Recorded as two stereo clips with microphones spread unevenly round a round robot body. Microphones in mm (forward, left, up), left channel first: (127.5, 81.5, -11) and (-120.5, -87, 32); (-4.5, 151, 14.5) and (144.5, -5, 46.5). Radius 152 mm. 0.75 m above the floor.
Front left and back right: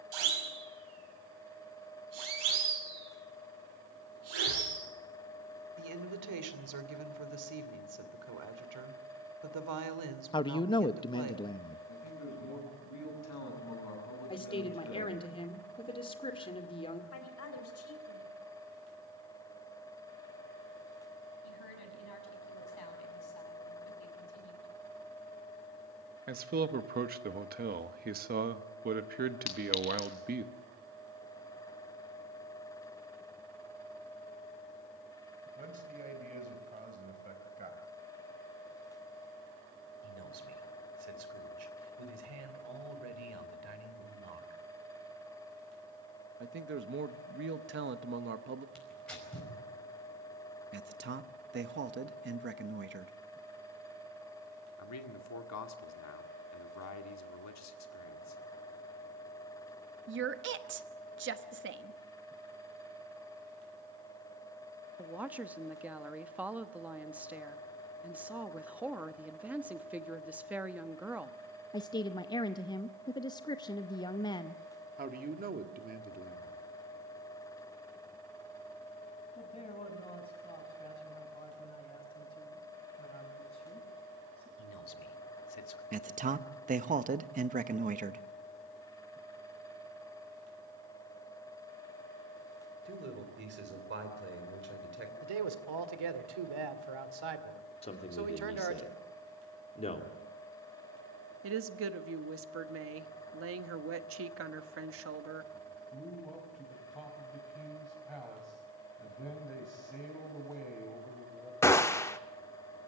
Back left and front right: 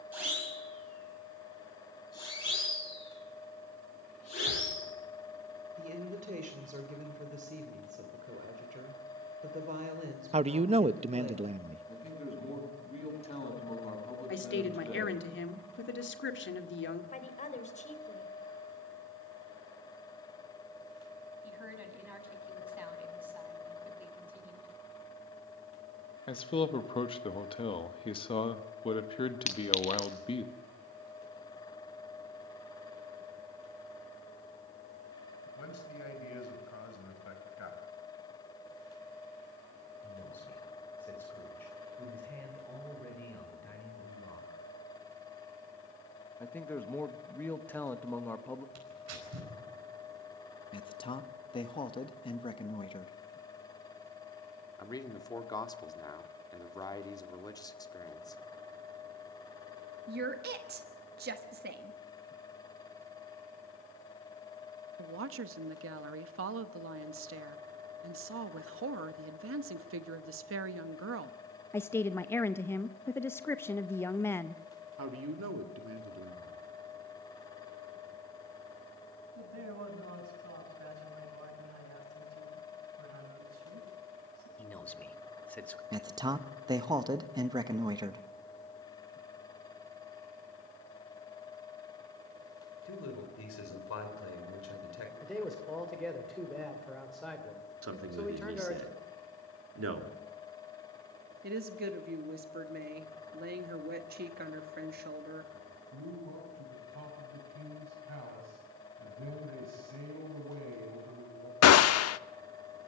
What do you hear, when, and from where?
0.1 s a siren: 130° right, 5 m; by 4.8 s 160° right, 10 m
5.8 s a woman speaking: 115° right, 2.5 m
10.3 s a man speaking: straight ahead, 0.6 m
11.9 s a man speaking: 70° left, 8.5 m
14.3 s a woman speaking: 105° left, 1.9 m
17.1 s a woman speaking: 75° left, 3.5 m
21.4 s a woman speaking: 35° left, 6.5 m
26.3 s a man speaking: 160° left, 1.0 m
29.5 s a clink: 75° left, 3 m
35.6 s a man speaking: 145° left, 4 m
40.0 s a man speaking: 145° right, 3.5 m
46.4 s a man speaking: 170° right, 0.9 m
48.8 s tearing paper: 50° right, 5 m
50.7 s a man speaking: 170° left, 0.9 m
54.8 s a man speaking: 65° left, 1.8 m
60.1 s a woman speaking: 95° right, 1.2 m
65.0 s a woman speaking: 55° right, 0.9 m
71.7 s a woman speaking: 80° left, 0.6 m
75.0 s a man speaking: 80° right, 1.8 m
79.3 s a man speaking: 40° right, 7 m
84.6 s a man speaking: 55° left, 1.9 m
85.9 s a man speaking: 110° right, 0.8 m
92.8 s a man speaking: 155° left, 3.5 m
95.2 s a man speaking: 140° right, 2 m
97.8 s a man speaking: 30° right, 2.5 m
101.4 s a woman speaking: 100° right, 1.1 m
105.5 s a man speaking: 55° right, 4 m
111.6 s a gunshot: 115° left, 0.7 m